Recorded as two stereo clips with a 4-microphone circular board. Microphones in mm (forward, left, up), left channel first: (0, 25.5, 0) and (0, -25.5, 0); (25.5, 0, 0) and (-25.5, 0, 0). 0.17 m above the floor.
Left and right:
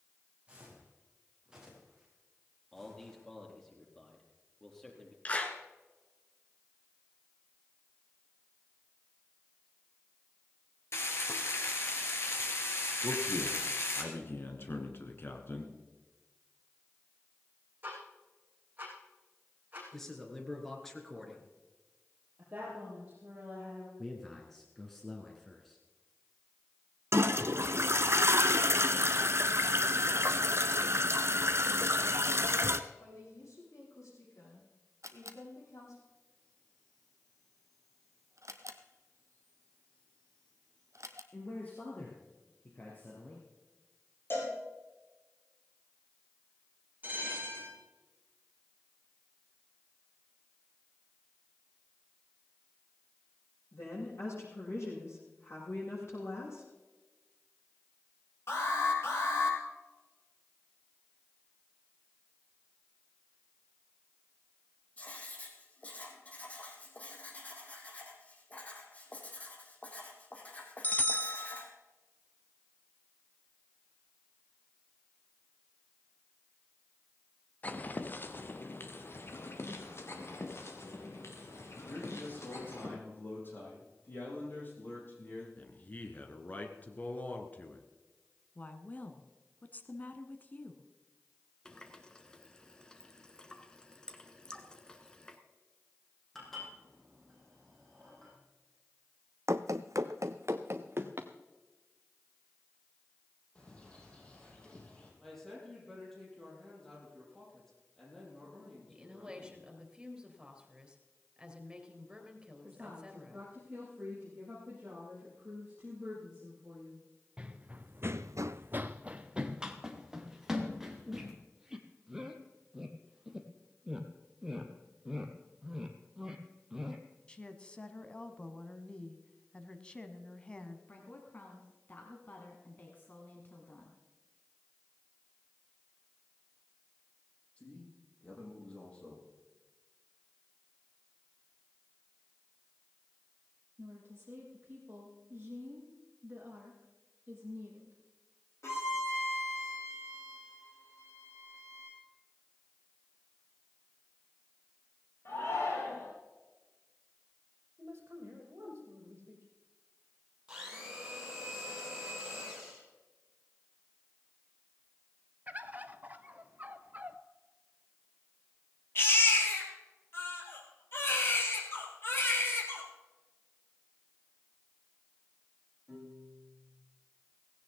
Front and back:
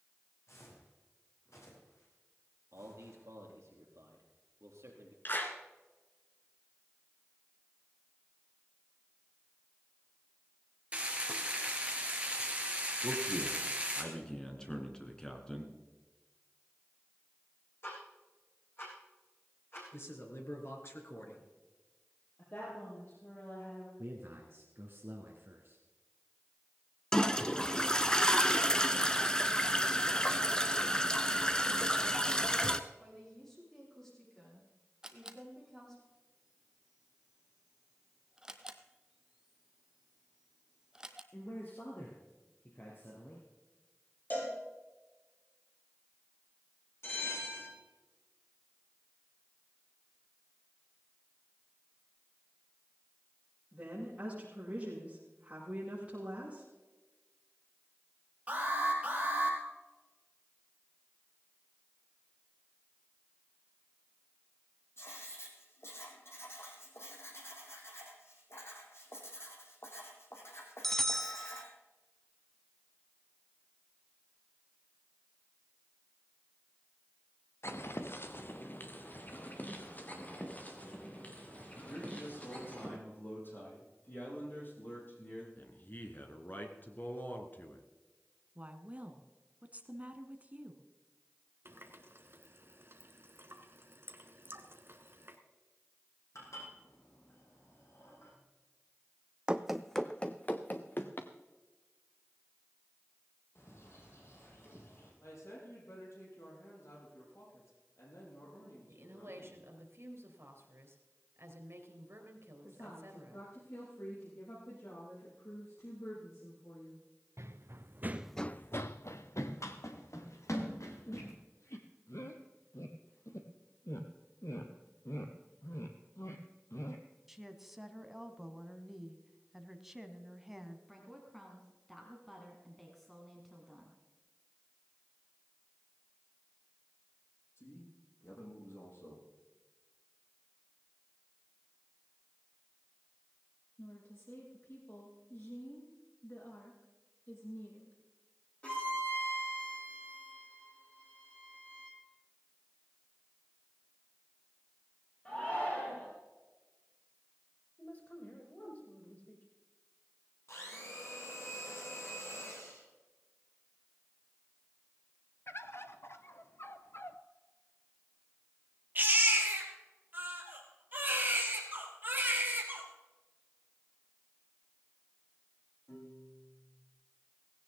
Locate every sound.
0.5 s footsteps: 20° right, 6 m; by 3.3 s 5° left, 6 m
2.7 s a man speaking: 170° left, 4 m
5.2 s a clap: 35° left, 1.9 m
10.9 s frying: 115° left, 3 m
13.0 s a man speaking: 70° left, 2.5 m
17.8 s ticking: 35° right, 5.5 m
19.9 s a man speaking: 10° left, 3 m
22.4 s a woman speaking: 35° right, 6 m
24.0 s a man speaking: 175° left, 1.8 m
27.1 s a toilet flushing: 70° right, 0.8 m
33.0 s a woman speaking: 80° left, 9 m
35.0 s a camera shutter: 105° right, 0.9 m
41.3 s a man speaking: 40° left, 3 m
44.3 s a cowbell: 55° left, 6.5 m
47.0 s a bell: 30° right, 7.5 m
53.7 s a woman speaking: 115° left, 6.5 m
58.5 s an alarm: 120° left, 5.5 m
65.0 s writing: 30° left, 3 m
70.8 s a bell: 75° left, 0.8 m
77.6 s footsteps: 30° left, 1.5 m; by 82.9 s 60° left, 5.5 m
81.9 s a man speaking: 45° left, 7.5 m
85.6 s a man speaking: 40° left, 2 m
88.5 s a woman speaking: 135° left, 1.4 m
91.7 s a running tap: 165° left, 1.3 m
96.3 s dishes clattering: 10° left, 6.5 m
99.5 s running footsteps: 110° right, 0.7 m; by 101.3 s 45° right, 1.6 m
103.5 s a bird: 25° left, 6 m
105.2 s a woman speaking: 10° left, 6.5 m
108.9 s a woman speaking: 160° right, 3 m
112.6 s a woman speaking: 20° right, 7.5 m
117.4 s running footsteps: 160° right, 1.2 m; by 121.3 s 5° right, 3.5 m
121.1 s a squeak: 10° right, 1.7 m
127.3 s a woman speaking: 105° left, 1.2 m
130.9 s a woman speaking: 85° left, 1.9 m
137.6 s a man speaking: 25° left, 6.5 m
143.8 s a woman speaking: 40° right, 6.5 m
148.6 s a violin: 65° left, 5.5 m
155.2 s a shout: 60° left, 5 m
157.8 s a man speaking: 55° right, 6.5 m
160.5 s a blender: 15° right, 5 m
165.5 s a bird: 30° right, 0.7 m
168.9 s a baby crying: 130° left, 3 m
175.9 s a piano: straight ahead, 8.5 m